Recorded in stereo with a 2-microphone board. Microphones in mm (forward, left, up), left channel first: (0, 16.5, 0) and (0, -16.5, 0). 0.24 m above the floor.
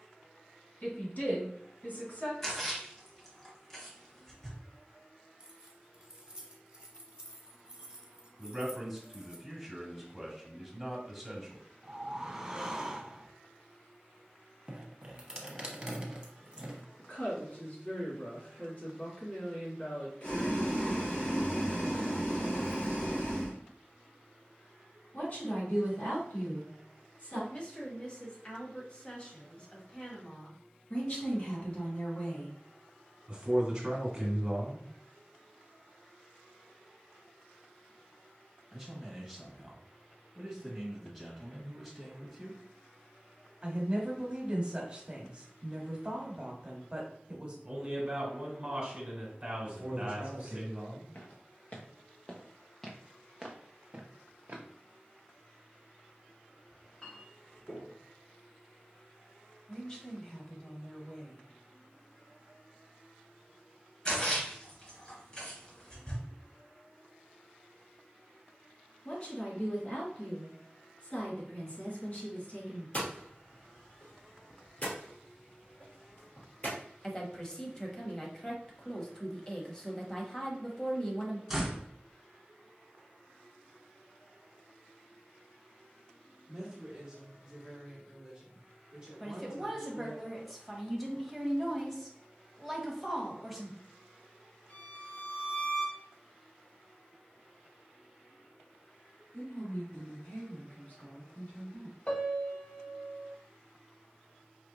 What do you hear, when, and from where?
0.8 s a woman speaking: 50° left (ahead or behind), 2 m
2.4 s a splash: 10° left (ahead or behind), 1.3 m
5.4 s keys jangling: 30° right (ahead or behind), 1.2 m
8.4 s a man speaking: centre (ahead or behind), 1.4 m
11.8 s a whoosh: 20° right (ahead or behind), 0.6 m
14.7 s dripping: 25° right (ahead or behind), 0.9 m
17.0 s a woman speaking: 40° left (ahead or behind), 2.5 m
20.2 s boiling: 40° left (ahead or behind), 2.5 m
25.1 s a woman speaking: 50° left (ahead or behind), 2.5 m
27.5 s a woman speaking: 30° left (ahead or behind), 1.1 m
30.9 s a woman speaking: 35° left (ahead or behind), 1.8 m
33.3 s a man speaking: 30° right (ahead or behind), 1.6 m
38.7 s a man speaking: 5° right (ahead or behind), 1.5 m
43.6 s a woman speaking: 30° right (ahead or behind), 1.2 m
47.6 s a man speaking: 30° right (ahead or behind), 1.9 m
49.6 s a man speaking: 30° right (ahead or behind), 2.0 m
51.1 s footsteps: 50° left (ahead or behind), 1.9 m; by 54.7 s 50° right (ahead or behind), 1.4 m
56.7 s a clink: 30° left (ahead or behind), 2.0 m
59.7 s a woman speaking: 20° left (ahead or behind), 1.1 m
64.0 s a splash: 25° left (ahead or behind), 2.5 m
69.0 s a woman speaking: 40° left (ahead or behind), 2.5 m
72.9 s hammering: 45° left (ahead or behind), 2.5 m
77.0 s a woman speaking: 20° left (ahead or behind), 1.0 m
81.5 s a door slam: 10° right (ahead or behind), 1.0 m
86.5 s a woman speaking: 20° right (ahead or behind), 1.6 m
89.2 s a woman speaking: centre (ahead or behind), 1.2 m
94.7 s a violin: 40° left (ahead or behind), 1.1 m
99.3 s a woman speaking: 45° left (ahead or behind), 1.8 m
102.1 s a piano: 30° left (ahead or behind), 0.7 m